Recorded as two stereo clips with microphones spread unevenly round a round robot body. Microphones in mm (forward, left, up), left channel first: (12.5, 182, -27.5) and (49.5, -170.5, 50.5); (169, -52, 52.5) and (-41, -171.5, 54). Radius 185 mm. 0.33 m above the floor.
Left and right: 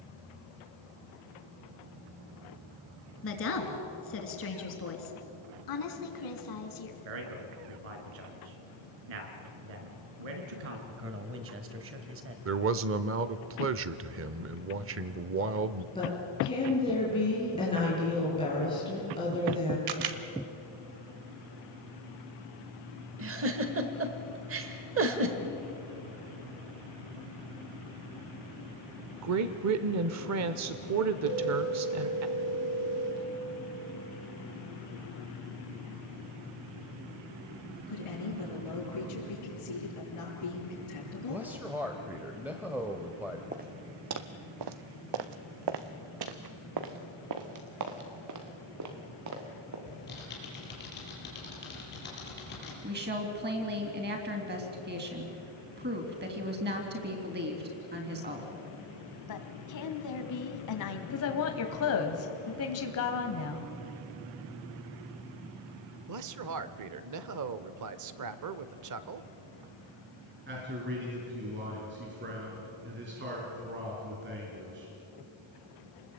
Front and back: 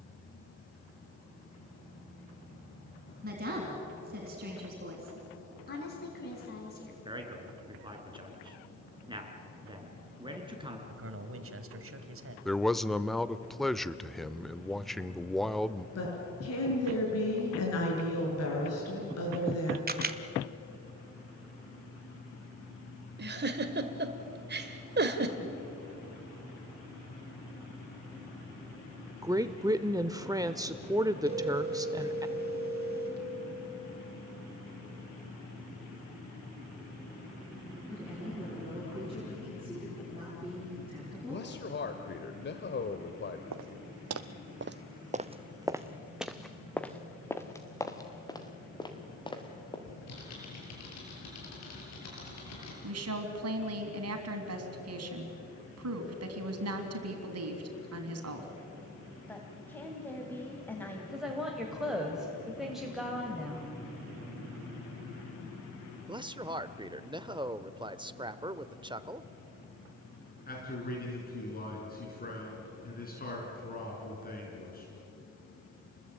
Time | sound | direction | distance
3.2 | a woman speaking | 150° left | 3.5 m
5.7 | a woman speaking | 85° left | 3.5 m
7.0 | a man speaking | 80° right | 4.5 m
10.9 | a man speaking | 145° right | 2 m
12.4 | a man speaking | 55° right | 0.9 m
15.9 | a woman speaking | 20° left | 7 m
19.9 | a camera shutter | 110° right | 1.5 m
23.2 | a giggle | 140° right | 1.7 m
29.2 | a woman speaking | 90° right | 0.9 m
31.3 | a phone ringing | 100° right | 5 m
37.9 | a woman speaking | 120° left | 6 m
41.3 | a man speaking | 10° left | 1.4 m
43.5 | footsteps | 150° right | 1.3 m
49.9 | typing on a keyboard | 35° left | 6 m
52.8 | a woman speaking | 150° right | 3 m
59.3 | a woman speaking | 110° left | 2.5 m
61.1 | a woman speaking | 120° left | 1.7 m
66.1 | a man speaking | 90° right | 1.0 m
70.5 | a man speaking | 20° right | 5.5 m